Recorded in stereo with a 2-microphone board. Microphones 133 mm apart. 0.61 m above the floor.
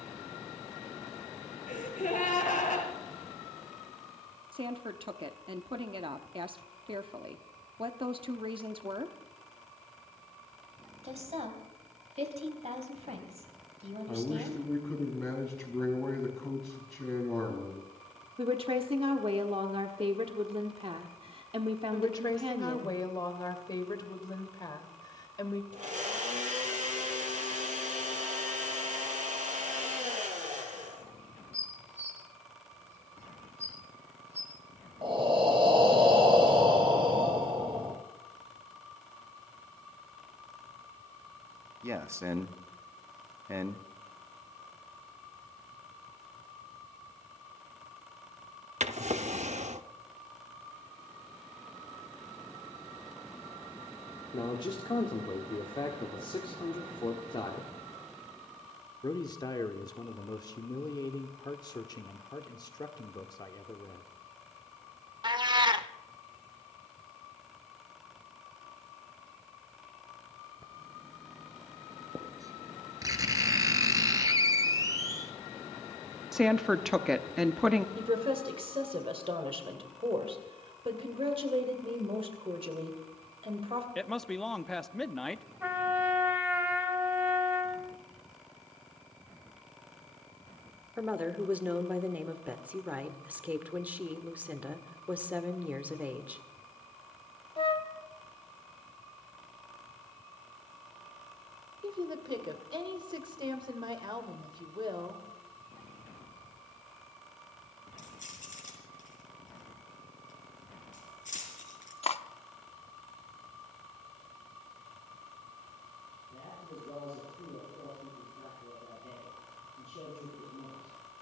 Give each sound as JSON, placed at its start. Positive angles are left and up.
{"t": 1.7, "sound": "a gasp", "side_deg": 75, "distance_m": 4.0}
{"t": 4.5, "sound": "a woman speaking", "side_deg": -40, "distance_m": 0.9}
{"t": 11.0, "sound": "a woman speaking", "side_deg": -55, "distance_m": 3.0}
{"t": 14.1, "sound": "a man speaking", "side_deg": 5, "distance_m": 4.5}
{"t": 18.4, "sound": "a woman speaking", "side_deg": -45, "distance_m": 1.2}
{"t": 21.9, "sound": "a woman speaking", "side_deg": 30, "distance_m": 2.5}
{"t": 25.7, "sound": "a blender", "side_deg": -70, "distance_m": 4.0}
{"t": 31.5, "sound": "dishes clattering", "side_deg": -60, "distance_m": 8.5}
{"t": 35.0, "sound": "breathing", "side_deg": -40, "distance_m": 4.0}
{"t": 41.8, "sound": "a man speaking", "side_deg": -20, "distance_m": 0.7}
{"t": 48.8, "sound": "a drawer", "side_deg": -60, "distance_m": 0.8}
{"t": 54.3, "sound": "a man speaking", "side_deg": 40, "distance_m": 1.6}
{"t": 59.0, "sound": "a man speaking", "side_deg": 30, "distance_m": 1.2}
{"t": 65.2, "sound": "a cat meowing", "side_deg": -35, "distance_m": 0.9}
{"t": 70.6, "sound": "writing", "side_deg": -25, "distance_m": 1.6}
{"t": 76.3, "sound": "a woman speaking", "side_deg": -5, "distance_m": 0.7}
{"t": 78.0, "sound": "a woman speaking", "side_deg": -45, "distance_m": 2.5}
{"t": 84.0, "sound": "a man speaking", "side_deg": 5, "distance_m": 0.6}
{"t": 85.6, "sound": "a trumpet", "side_deg": -15, "distance_m": 2.5}
{"t": 91.0, "sound": "a woman speaking", "side_deg": -10, "distance_m": 1.4}
{"t": 97.6, "sound": "a flute", "side_deg": 40, "distance_m": 1.2}
{"t": 101.8, "sound": "a woman speaking", "side_deg": -35, "distance_m": 2.0}
{"t": 108.0, "sound": "keys jangling", "side_deg": 70, "distance_m": 5.5}
{"t": 112.0, "sound": "cutlery clinking", "side_deg": 50, "distance_m": 0.7}
{"t": 116.3, "sound": "a man speaking", "side_deg": 55, "distance_m": 8.0}